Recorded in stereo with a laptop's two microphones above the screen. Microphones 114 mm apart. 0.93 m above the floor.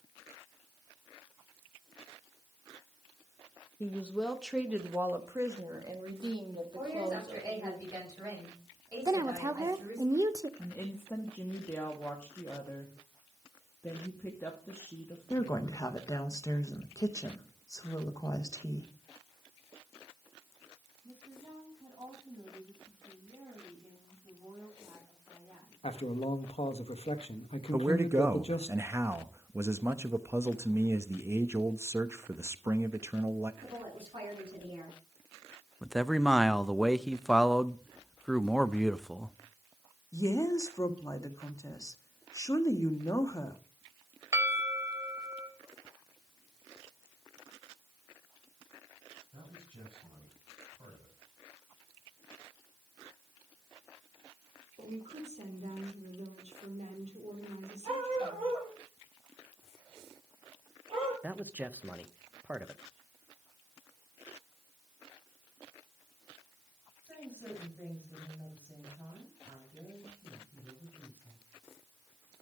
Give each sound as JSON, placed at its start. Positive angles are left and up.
{"t": 3.8, "sound": "a woman speaking", "side_deg": 20, "distance_m": 1.1}
{"t": 6.8, "sound": "a woman speaking", "side_deg": -30, "distance_m": 7.0}
{"t": 9.1, "sound": "a woman speaking", "side_deg": -30, "distance_m": 0.7}
{"t": 10.6, "sound": "a woman speaking", "side_deg": 15, "distance_m": 1.9}
{"t": 15.3, "sound": "a woman speaking", "side_deg": 30, "distance_m": 1.0}
{"t": 21.0, "sound": "a woman speaking", "side_deg": -40, "distance_m": 7.0}
{"t": 25.8, "sound": "a man speaking", "side_deg": 65, "distance_m": 0.8}
{"t": 27.7, "sound": "a man speaking", "side_deg": -25, "distance_m": 0.9}
{"t": 33.6, "sound": "a woman speaking", "side_deg": -50, "distance_m": 7.5}
{"t": 35.8, "sound": "a man speaking", "side_deg": 0, "distance_m": 0.5}
{"t": 40.1, "sound": "a woman speaking", "side_deg": 30, "distance_m": 1.3}
{"t": 44.3, "sound": "a bell", "side_deg": -30, "distance_m": 1.7}
{"t": 49.3, "sound": "a man speaking", "side_deg": -55, "distance_m": 8.5}
{"t": 54.8, "sound": "a woman speaking", "side_deg": -70, "distance_m": 3.0}
{"t": 57.8, "sound": "a dog barking", "side_deg": -50, "distance_m": 8.0}
{"t": 61.2, "sound": "a man speaking", "side_deg": -15, "distance_m": 0.5}
{"t": 67.0, "sound": "a woman speaking", "side_deg": -15, "distance_m": 7.0}